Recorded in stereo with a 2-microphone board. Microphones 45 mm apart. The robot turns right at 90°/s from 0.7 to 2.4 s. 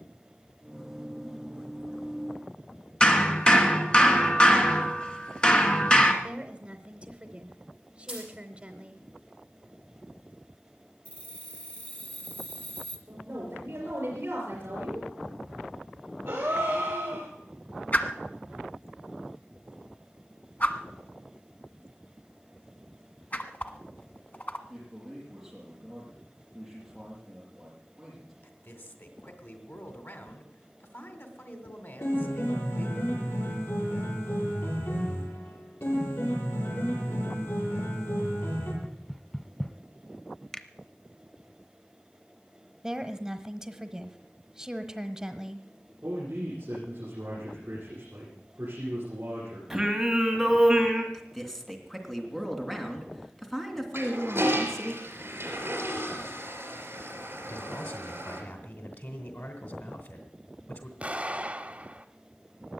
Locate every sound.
3.0 s hammering: 20° left (ahead or behind), 1.7 m
6.2 s a woman speaking: 25° right (ahead or behind), 1.0 m
8.1 s a dropped coin: 15° right (ahead or behind), 5 m
11.1 s keys jangling: 25° left (ahead or behind), 1.9 m
13.1 s a woman speaking: 50° right (ahead or behind), 5.5 m
16.3 s a gasp: 50° right (ahead or behind), 9 m
17.9 s a whoosh: 35° left (ahead or behind), 1.2 m
24.7 s a man speaking: 10° right (ahead or behind), 7 m
28.4 s a man speaking: 55° left (ahead or behind), 2.5 m
32.0 s a piano: 65° left (ahead or behind), 10 m
38.8 s knocking: 15° left (ahead or behind), 1.0 m
40.5 s a finger snap: 15° left (ahead or behind), 0.7 m
42.8 s a woman speaking: 10° right (ahead or behind), 1.0 m
46.0 s a man speaking: 40° right (ahead or behind), 9 m
49.7 s singing: 10° right (ahead or behind), 2.5 m
51.1 s a man speaking: 5° left (ahead or behind), 3 m
53.9 s a toilet flushing: 55° right (ahead or behind), 3.5 m
57.5 s a man speaking: 55° left (ahead or behind), 2 m
61.0 s an explosion: 30° right (ahead or behind), 0.9 m